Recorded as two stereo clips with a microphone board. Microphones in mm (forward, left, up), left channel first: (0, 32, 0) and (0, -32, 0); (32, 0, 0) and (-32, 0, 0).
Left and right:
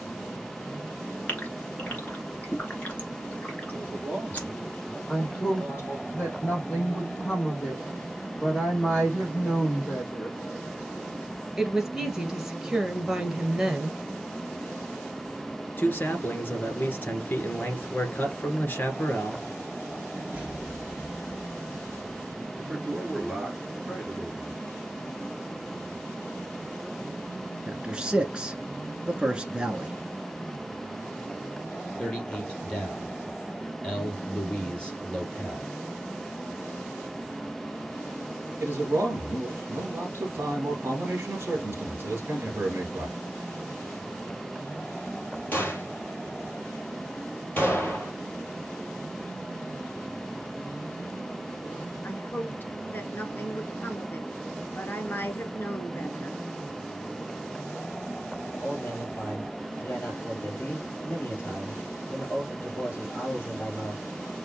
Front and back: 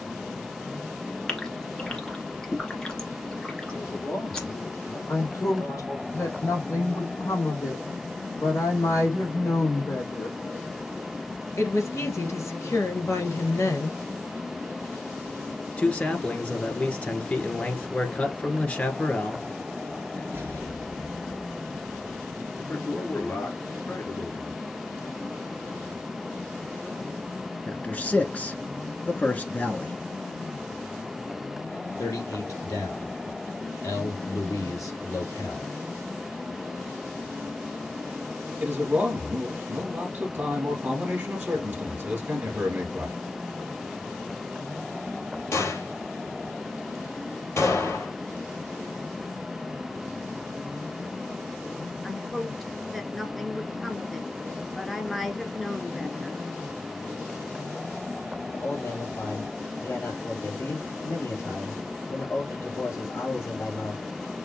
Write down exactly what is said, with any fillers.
I hope that nothing would come of it, but I might have known better. It was easy to secure and bind him then. Two saplings of at least ten feet in length were cut from the chaparral. The door were locked. Chapter six. The First Valley. thirty-eighth down. L. Louise Locale. It is a broad one which no lapse of time or combination of circumstances can ever make right. I hoped that nothing would come of it, but I might have known better. Old man replied, "Have I not said this to you many a time? When the oath of divorce is always in thy mouth,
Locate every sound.
1.3 s a gasp: 70° left, 1.8 m
3.7 s a man speaking: 30° left, 3 m
5.1 s a woman speaking: 40° left, 4.5 m
11.6 s a woman speaking: 5° right, 2 m
15.8 s a man speaking: 60° left, 1.6 m
20.3 s an explosion: 145° right, 1.8 m
22.6 s a man speaking: 20° right, 1.5 m
27.7 s a man speaking: 30° right, 1.2 m
32.0 s a man speaking: 20° left, 3 m
38.6 s a man speaking: 135° right, 2.5 m
45.5 s a gunshot: 35° left, 3 m
52.0 s a woman speaking: 90° left, 1.2 m
58.5 s a man speaking: 40° left, 3 m